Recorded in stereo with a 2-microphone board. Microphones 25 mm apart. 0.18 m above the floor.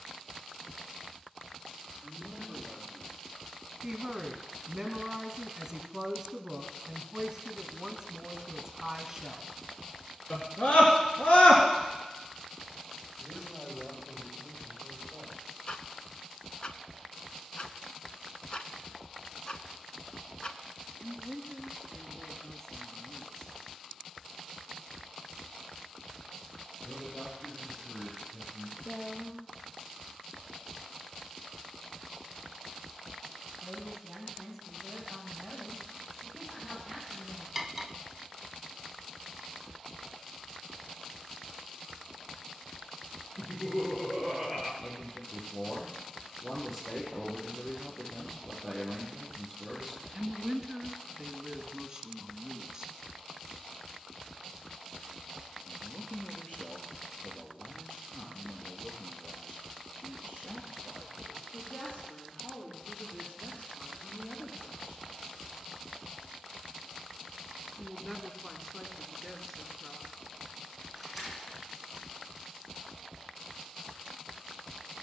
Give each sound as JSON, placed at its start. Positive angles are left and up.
{"t": 2.0, "sound": "a man speaking", "side_deg": 50, "distance_m": 6.5}
{"t": 3.8, "sound": "a woman speaking", "side_deg": -15, "distance_m": 1.6}
{"t": 10.3, "sound": "a scream", "side_deg": 55, "distance_m": 1.9}
{"t": 13.2, "sound": "a man speaking", "side_deg": 25, "distance_m": 8.0}
{"t": 15.7, "sound": "ticking", "side_deg": 40, "distance_m": 0.7}
{"t": 21.0, "sound": "a woman speaking", "side_deg": 20, "distance_m": 1.0}
{"t": 26.8, "sound": "a man speaking", "side_deg": 10, "distance_m": 4.0}
{"t": 28.8, "sound": "a woman speaking", "side_deg": 70, "distance_m": 3.5}
{"t": 33.6, "sound": "a woman speaking", "side_deg": 15, "distance_m": 5.0}
{"t": 37.5, "sound": "cutlery clinking", "side_deg": -5, "distance_m": 0.6}
{"t": 43.4, "sound": "laughter", "side_deg": 20, "distance_m": 2.5}
{"t": 44.8, "sound": "a man speaking", "side_deg": 5, "distance_m": 6.5}
{"t": 50.1, "sound": "a woman speaking", "side_deg": -20, "distance_m": 1.5}
{"t": 55.7, "sound": "a man speaking", "side_deg": 55, "distance_m": 3.0}
{"t": 61.5, "sound": "a woman speaking", "side_deg": 65, "distance_m": 5.0}
{"t": 67.8, "sound": "a woman speaking", "side_deg": 10, "distance_m": 1.5}
{"t": 71.0, "sound": "keys jangling", "side_deg": 10, "distance_m": 5.5}